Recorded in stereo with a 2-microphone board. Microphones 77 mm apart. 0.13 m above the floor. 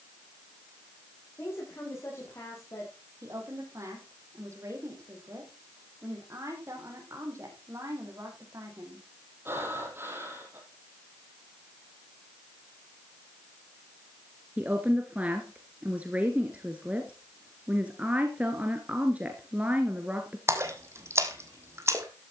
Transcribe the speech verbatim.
Things had come to such a pass that he opened the flask and was raising it to his lips when his eye fell on an object lying on the rock beside him. He opened the flask and was raising it to his lips when his eye fell on an object lying on the rock beside him.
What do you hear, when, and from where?
1.4 s a woman speaking: 35° left (ahead or behind), 7.5 m; by 2.9 s 40° left (ahead or behind), 6 m
3.2 s a woman speaking: 40° right (ahead or behind), 5.5 m
9.4 s breathing: 30° right (ahead or behind), 5 m
14.6 s a woman speaking: 20° right (ahead or behind), 1.6 m
20.5 s a splash: 35° right (ahead or behind), 2.5 m